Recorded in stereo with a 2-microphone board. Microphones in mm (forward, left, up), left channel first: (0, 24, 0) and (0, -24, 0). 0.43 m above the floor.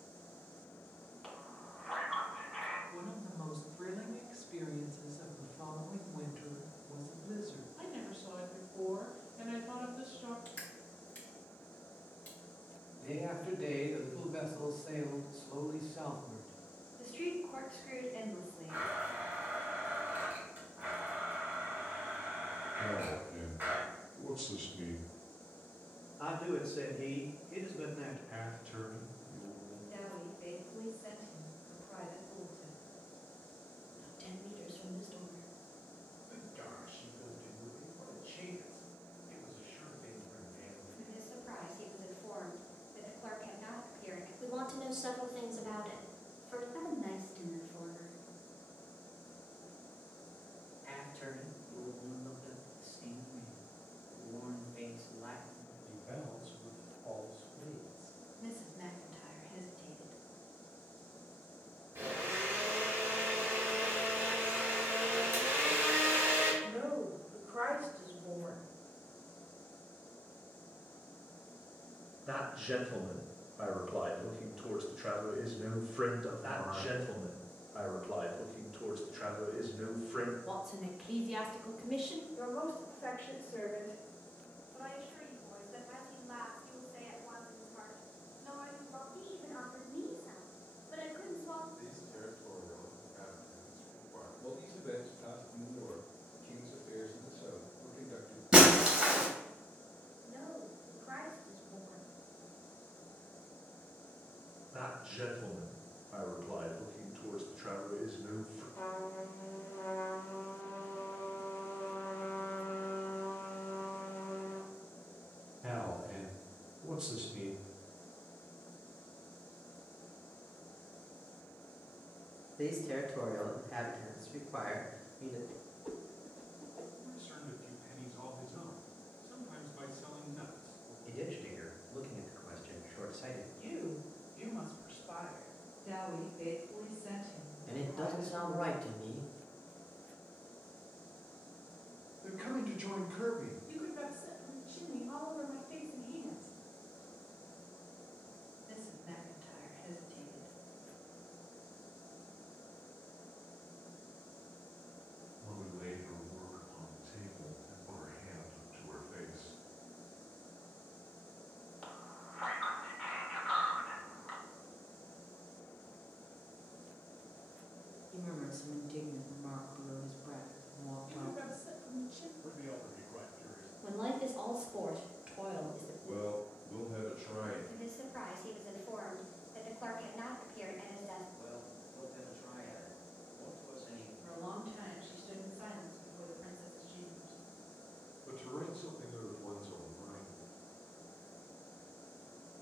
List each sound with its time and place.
1.2 s a man speaking: 5° right (ahead or behind), 1.1 m
2.9 s a woman speaking: 5° right (ahead or behind), 1.0 m
7.8 s a woman speaking: 10° right (ahead or behind), 1.5 m
10.4 s crushing: 35° left (ahead or behind), 1.3 m
13.0 s a man speaking: 30° left (ahead or behind), 1.6 m
17.0 s a woman speaking: 25° left (ahead or behind), 0.9 m
18.7 s a blender: 40° right (ahead or behind), 1.6 m
22.8 s a man speaking: 5° left (ahead or behind), 1.8 m
26.2 s a man speaking: 15° left (ahead or behind), 1.0 m
28.3 s a man speaking: 25° right (ahead or behind), 1.0 m
29.9 s a woman speaking: 55° left (ahead or behind), 1.8 m
34.0 s a woman speaking: 20° left (ahead or behind), 1.1 m
36.3 s a man speaking: 50° left (ahead or behind), 1.5 m
41.0 s a woman speaking: 45° left (ahead or behind), 1.4 m
44.4 s a woman speaking: 10° right (ahead or behind), 1.0 m
46.7 s a woman speaking: 35° left (ahead or behind), 1.1 m
50.8 s a man speaking: 45° left (ahead or behind), 1.4 m
55.9 s a man speaking: centre (ahead or behind), 1.8 m
58.4 s a woman speaking: 5° right (ahead or behind), 1.0 m
62.0 s a blender: 50° right (ahead or behind), 1.7 m
66.6 s a woman speaking: 40° right (ahead or behind), 1.0 m
72.3 s a man speaking: 5° right (ahead or behind), 0.9 m
76.4 s a man speaking: 5° right (ahead or behind), 1.2 m
80.5 s a woman speaking: 5° right (ahead or behind), 0.9 m
82.4 s a woman speaking: 45° left (ahead or behind), 1.3 m
84.7 s a woman speaking: 10° right (ahead or behind), 1.2 m
89.1 s a woman speaking: 40° left (ahead or behind), 1.0 m
91.8 s a man speaking: 25° left (ahead or behind), 1.0 m
94.4 s a man speaking: 5° left (ahead or behind), 1.4 m
98.5 s breaking glass: 25° right (ahead or behind), 0.9 m
100.2 s a woman speaking: 45° right (ahead or behind), 1.9 m
104.7 s a man speaking: 15° right (ahead or behind), 1.0 m
108.8 s a trumpet: 60° left (ahead or behind), 0.6 m
115.6 s a man speaking: 15° right (ahead or behind), 1.1 m
122.6 s a man speaking: 10° left (ahead or behind), 0.9 m
125.5 s a whoosh: 10° right (ahead or behind), 0.6 m
127.0 s a man speaking: 25° left (ahead or behind), 1.2 m
131.1 s a man speaking: 10° left (ahead or behind), 0.9 m
133.6 s a woman speaking: 35° left (ahead or behind), 1.6 m
135.8 s a woman speaking: 20° right (ahead or behind), 1.5 m
137.7 s a man speaking: 20° left (ahead or behind), 0.8 m
142.2 s a man speaking: 25° right (ahead or behind), 1.2 m
143.7 s a woman speaking: 30° left (ahead or behind), 1.4 m
148.7 s a woman speaking: 20° right (ahead or behind), 2.0 m
155.4 s a man speaking: 15° right (ahead or behind), 1.7 m
161.8 s a man speaking: 10° left (ahead or behind), 1.2 m
168.1 s a woman speaking: 10° left (ahead or behind), 0.8 m
171.1 s a woman speaking: 5° right (ahead or behind), 1.4 m
172.4 s a man speaking: 50° right (ahead or behind), 1.3 m
173.8 s a woman speaking: 25° right (ahead or behind), 0.9 m
176.0 s a man speaking: 15° right (ahead or behind), 1.8 m
177.7 s a woman speaking: 25° left (ahead or behind), 1.3 m
181.3 s a man speaking: 15° left (ahead or behind), 1.5 m
184.2 s a woman speaking: 40° right (ahead or behind), 1.9 m
188.2 s a man speaking: 25° left (ahead or behind), 0.9 m